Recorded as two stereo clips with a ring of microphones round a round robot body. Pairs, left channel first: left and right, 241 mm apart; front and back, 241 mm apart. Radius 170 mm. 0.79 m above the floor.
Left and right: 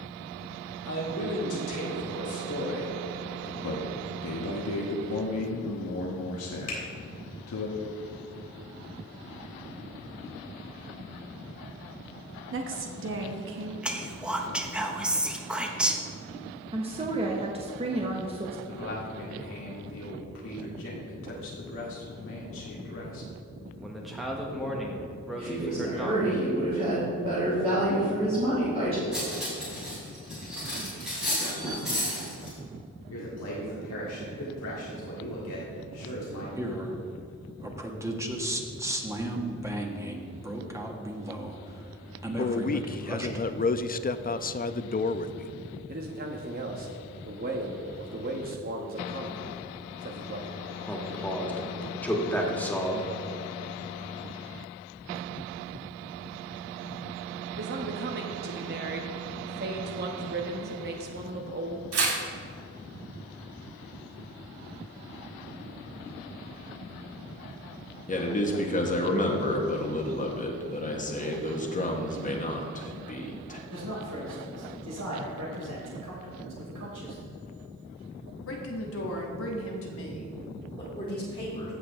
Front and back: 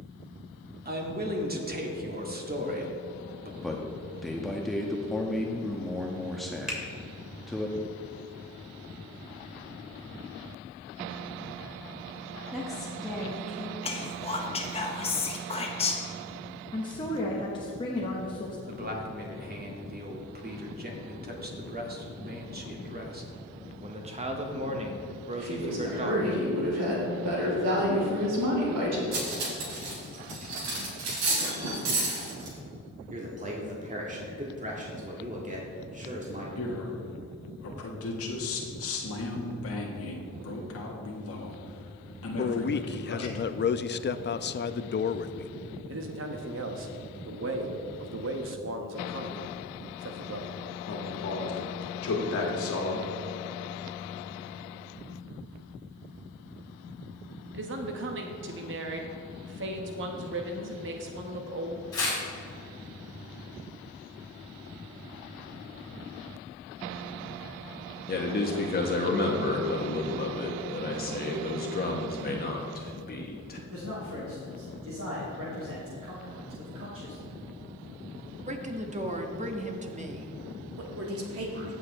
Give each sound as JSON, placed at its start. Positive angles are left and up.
{"t": 0.8, "sound": "a man speaking", "azimuth_deg": 130, "distance_m": 2.0}
{"t": 3.6, "sound": "a man speaking", "azimuth_deg": 90, "distance_m": 1.0}
{"t": 6.7, "sound": "a finger snap", "azimuth_deg": 90, "distance_m": 3.0}
{"t": 12.5, "sound": "a woman speaking", "azimuth_deg": -90, "distance_m": 0.9}
{"t": 13.8, "sound": "whispering", "azimuth_deg": -10, "distance_m": 1.0}
{"t": 16.7, "sound": "a woman speaking", "azimuth_deg": -55, "distance_m": 1.0}
{"t": 18.7, "sound": "a man speaking", "azimuth_deg": 130, "distance_m": 2.0}
{"t": 23.8, "sound": "a man speaking", "azimuth_deg": 180, "distance_m": 0.8}
{"t": 25.4, "sound": "a woman speaking", "azimuth_deg": -165, "distance_m": 3.5}
{"t": 29.1, "sound": "cutlery clinking", "azimuth_deg": 180, "distance_m": 3.5}
{"t": 33.1, "sound": "a man speaking", "azimuth_deg": 120, "distance_m": 1.7}
{"t": 36.6, "sound": "a man speaking", "azimuth_deg": -15, "distance_m": 1.4}
{"t": 42.4, "sound": "a man speaking", "azimuth_deg": 40, "distance_m": 0.6}
{"t": 45.9, "sound": "a man speaking", "azimuth_deg": -145, "distance_m": 0.8}
{"t": 50.9, "sound": "a man speaking", "azimuth_deg": 5, "distance_m": 1.9}
{"t": 57.5, "sound": "a woman speaking", "azimuth_deg": -140, "distance_m": 0.7}
{"t": 61.9, "sound": "tearing paper", "azimuth_deg": -80, "distance_m": 2.5}
{"t": 68.1, "sound": "a man speaking", "azimuth_deg": 40, "distance_m": 1.2}
{"t": 73.7, "sound": "a man speaking", "azimuth_deg": -130, "distance_m": 3.5}
{"t": 78.5, "sound": "a woman speaking", "azimuth_deg": 120, "distance_m": 1.4}
{"t": 80.8, "sound": "a woman speaking", "azimuth_deg": 165, "distance_m": 2.0}